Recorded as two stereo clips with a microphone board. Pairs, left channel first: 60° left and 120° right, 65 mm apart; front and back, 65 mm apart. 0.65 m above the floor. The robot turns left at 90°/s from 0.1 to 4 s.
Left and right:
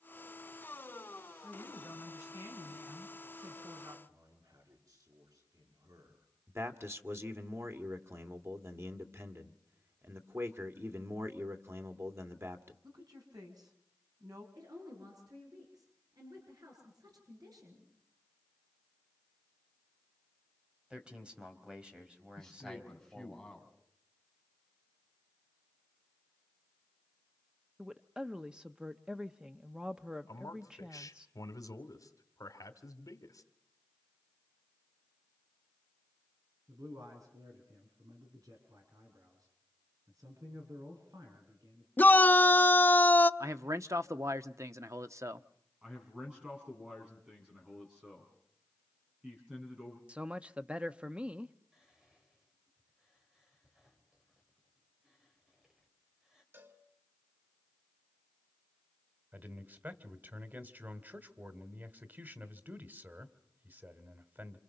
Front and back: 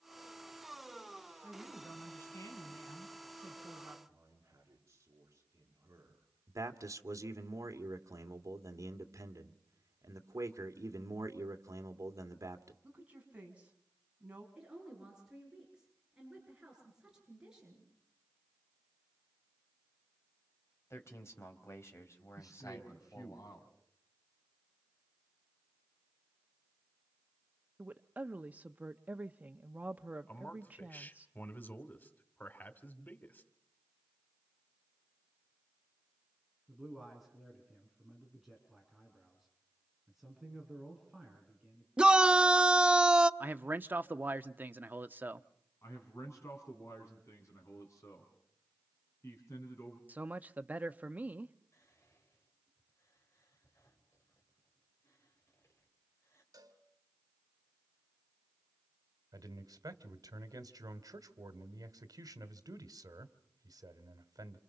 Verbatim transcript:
I really don't understand you, ma'am, said Philip. Mine had its source in her. Baptist was even more irreclaimable than the Independent, and the Quaker even more irreclaimable than the Baptist. Look at your face. No. It only wants three weeks, and with the house in such a condition. Thirteen small glaciers were in sight in full hours. It would utterly subvert everything and rob her of a every chance. One of his oldest, perhaps his biggest. The blue eyes glared at him from under the jet black eyebrows, and something of their old fire began to... Go! I have wrenched off the wires and things, and I hold it so. I have wrenched off the wires and things, and I hold it so. He extended it over... So much the better for me. I didn't expect you would turn against your own churchwarden in the execution of his duty, sir, he said in an offended...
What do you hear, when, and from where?
1.4 s a woman speaking: 120° left, 5.5 m; by 4.0 s 110° right, 5.5 m
4.1 s a man speaking: 135° right, 8.5 m
6.5 s a man speaking: 160° right, 2.0 m
12.8 s a woman speaking: 115° right, 6 m
14.6 s a woman speaking: 105° right, 8.5 m
20.9 s a man speaking: 45° right, 4 m
22.4 s a man speaking: 20° right, 5.5 m
27.8 s a woman speaking: 175° right, 0.9 m
30.3 s a man speaking: 55° left, 2.5 m
36.7 s a man speaking: 95° right, 5.5 m
42.0 s a shout: 110° left, 0.8 m
43.4 s a man speaking: 130° right, 1.0 m
45.8 s a man speaking: 45° right, 5.5 m
50.1 s a man speaking: 165° right, 0.8 m
51.7 s whispering: 40° right, 4 m
56.5 s a cowbell: 170° right, 3 m
59.3 s a man speaking: straight behind, 1.9 m